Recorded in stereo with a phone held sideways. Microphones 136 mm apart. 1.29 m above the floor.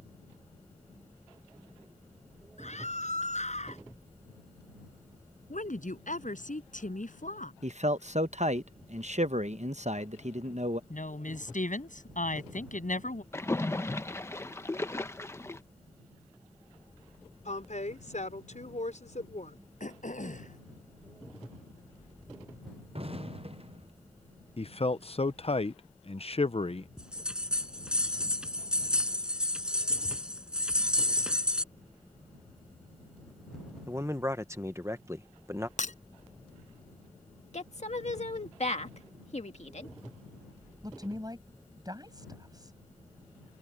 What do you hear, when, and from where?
2.6 s a scream: 60° left (ahead or behind)
5.5 s a woman speaking: 85° left
7.6 s a man speaking: 60° right (ahead or behind)
10.9 s a woman speaking: 85° left
13.3 s a splash: 20° left (ahead or behind)
17.4 s a woman speaking: 70° left (ahead or behind)
19.8 s throat clearing: 75° left (ahead or behind)
22.9 s an explosion: 50° right (ahead or behind)
24.6 s a man speaking: 50° left (ahead or behind)
27.0 s a bell: 5° right (ahead or behind)
33.9 s a man speaking: 20° right (ahead or behind)
35.8 s breaking glass: 70° left (ahead or behind)
37.5 s a woman speaking: 60° left (ahead or behind)
40.8 s a woman speaking: 30° right (ahead or behind)